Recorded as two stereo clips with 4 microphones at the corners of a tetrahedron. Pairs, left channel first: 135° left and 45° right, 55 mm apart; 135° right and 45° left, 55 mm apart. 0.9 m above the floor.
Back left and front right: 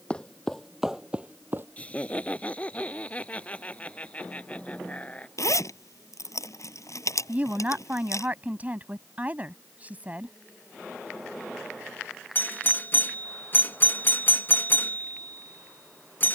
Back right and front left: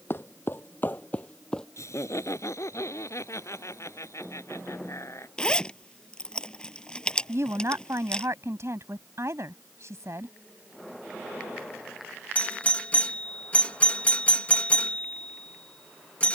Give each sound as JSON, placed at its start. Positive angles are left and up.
{"t": 0.1, "sound": "footsteps", "azimuth_deg": -160}
{"t": 1.8, "sound": "laughter", "azimuth_deg": -160}
{"t": 5.4, "sound": "a zipper", "azimuth_deg": 150}
{"t": 7.3, "sound": "a woman speaking", "azimuth_deg": 15}
{"t": 12.3, "sound": "a doorbell", "azimuth_deg": 170}